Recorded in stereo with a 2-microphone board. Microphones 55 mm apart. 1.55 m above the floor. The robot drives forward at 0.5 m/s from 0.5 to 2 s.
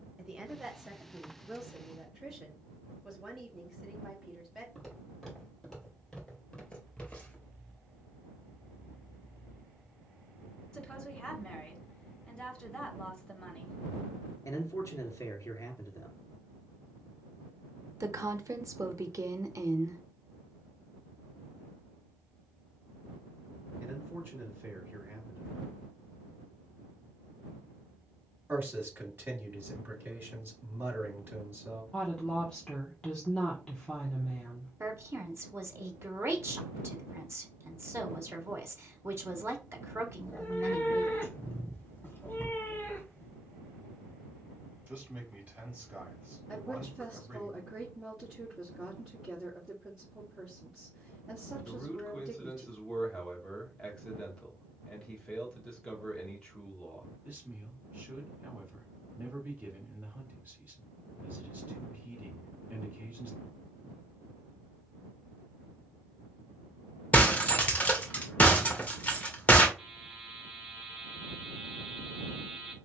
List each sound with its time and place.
0.2 s a woman speaking: 10° right (ahead or behind), 1.0 m; by 4.7 s 5° right (ahead or behind), 1.8 m
4.8 s footsteps: centre (ahead or behind), 2.5 m; by 7.5 s 20° left (ahead or behind), 1.6 m
10.7 s a woman speaking: 15° left (ahead or behind), 1.4 m
14.4 s a man speaking: 75° left (ahead or behind), 1.7 m
18.0 s a woman speaking: 70° right (ahead or behind), 0.7 m
23.8 s a man speaking: 40° right (ahead or behind), 2 m
28.5 s a man speaking: 40° right (ahead or behind), 2.5 m
31.9 s a woman speaking: 10° left (ahead or behind), 1.0 m
34.8 s a woman speaking: 50° right (ahead or behind), 1.1 m
40.2 s a cat meowing: 40° left (ahead or behind), 1.3 m
44.9 s a man speaking: 30° right (ahead or behind), 2.5 m
46.5 s a woman speaking: 5° right (ahead or behind), 2.5 m
51.6 s a man speaking: 10° left (ahead or behind), 1.6 m
57.2 s a man speaking: 35° right (ahead or behind), 1.6 m
67.1 s breaking glass: 25° left (ahead or behind), 1.0 m
69.8 s a buzzer: 5° right (ahead or behind), 1.6 m